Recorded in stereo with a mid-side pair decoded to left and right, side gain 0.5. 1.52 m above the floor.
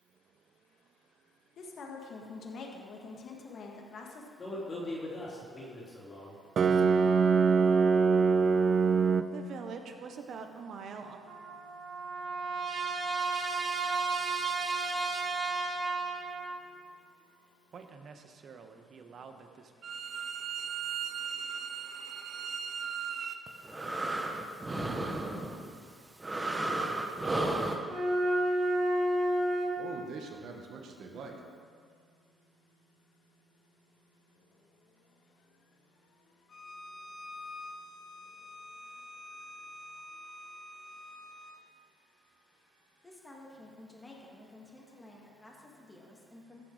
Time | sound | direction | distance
1.6 | a woman speaking | 55° left | 1.8 m
4.4 | a man speaking | 35° left | 3.5 m
6.6 | a piano | 45° right | 0.6 m
9.3 | a woman speaking | 55° right | 1.2 m
11.3 | a trumpet | 35° right | 4 m
17.7 | a man speaking | 50° right | 1.1 m
19.8 | a violin | 45° right | 0.7 m
23.5 | breathing | 20° right | 1.2 m
27.9 | a flute | 60° right | 5 m
29.8 | a man speaking | 60° right | 1.6 m
36.5 | a violin | 40° left | 1.0 m
43.0 | a woman speaking | 15° left | 2.5 m